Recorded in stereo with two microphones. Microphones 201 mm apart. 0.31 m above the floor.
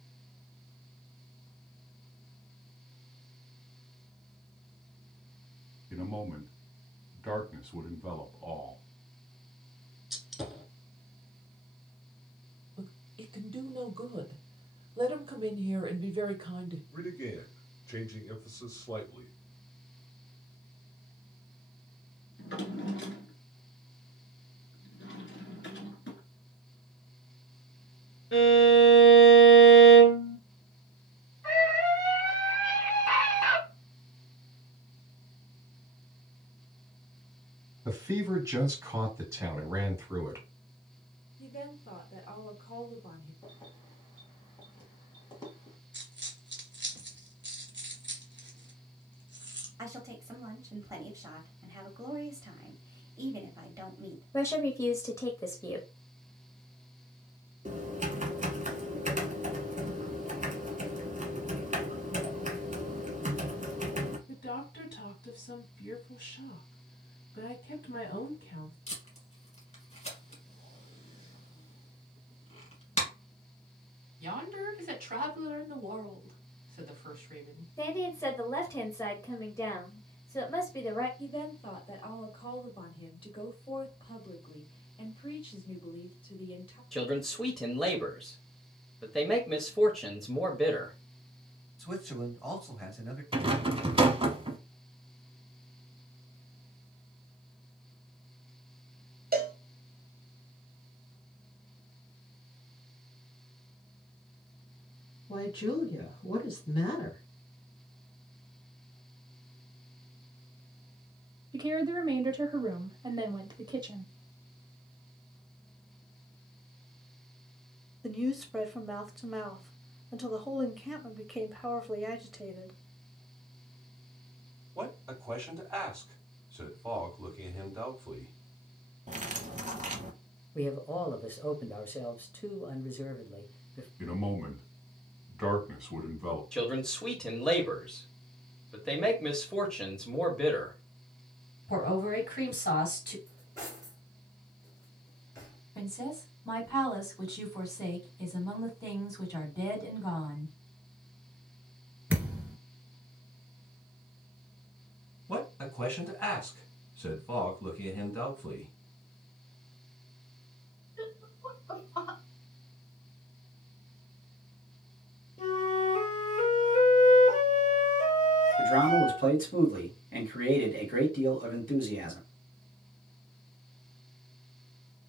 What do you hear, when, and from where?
5.9 s a man speaking: 5° right (ahead or behind), 1.7 m
10.1 s a gunshot: centre (ahead or behind), 0.9 m
12.8 s a woman speaking: 25° right (ahead or behind), 1.0 m
16.9 s a man speaking: 15° left (ahead or behind), 1.6 m
22.4 s a drawer: 70° left (ahead or behind), 1.3 m
28.3 s a violin: 85° left, 0.8 m
31.4 s a scream: 15° left (ahead or behind), 3 m
37.9 s a man speaking: 15° right (ahead or behind), 2.5 m
41.4 s a woman speaking: 45° left (ahead or behind), 2.5 m
43.4 s keys jangling: 20° left (ahead or behind), 2 m
45.9 s a dropped coin: 65° right (ahead or behind), 1.0 m
49.8 s a woman speaking: 15° right (ahead or behind), 1.5 m
54.3 s a woman speaking: 15° left (ahead or behind), 0.9 m
57.6 s typing on a keyboard: 40° right (ahead or behind), 1.1 m
64.3 s a woman speaking: 60° left (ahead or behind), 2.5 m
68.9 s tape being pulled: 30° left (ahead or behind), 2.5 m
74.2 s a woman speaking: 45° right (ahead or behind), 2.5 m
77.8 s a woman speaking: 15° left (ahead or behind), 1.5 m
81.2 s a woman speaking: 25° left (ahead or behind), 1.6 m
86.9 s a man speaking: centre (ahead or behind), 1.0 m
91.8 s a man speaking: centre (ahead or behind), 1.9 m
93.3 s a rattle: 30° right (ahead or behind), 0.7 m
99.3 s a cowbell: 50° right (ahead or behind), 0.7 m
105.3 s a woman speaking: 25° left (ahead or behind), 2.5 m
111.5 s a woman speaking: 20° right (ahead or behind), 1.1 m
118.0 s a woman speaking: centre (ahead or behind), 1.1 m
124.8 s a man speaking: 15° right (ahead or behind), 1.9 m
129.1 s cutlery clinking: 35° right (ahead or behind), 0.8 m
130.6 s a man speaking: 10° left (ahead or behind), 1.0 m
134.0 s a man speaking: 5° right (ahead or behind), 2.5 m
136.5 s a man speaking: 5° left (ahead or behind), 1.4 m
141.7 s a woman speaking: 55° left (ahead or behind), 2.5 m
143.3 s cutlery clinking: 15° left (ahead or behind), 2.5 m
145.8 s a woman speaking: 15° left (ahead or behind), 2.5 m
152.1 s a thud: 10° right (ahead or behind), 1.1 m
155.3 s a man speaking: 10° left (ahead or behind), 3 m
161.0 s laughter: 10° left (ahead or behind), 2.5 m
165.4 s a flute: 35° left (ahead or behind), 0.8 m
168.6 s a man speaking: 45° left (ahead or behind), 2 m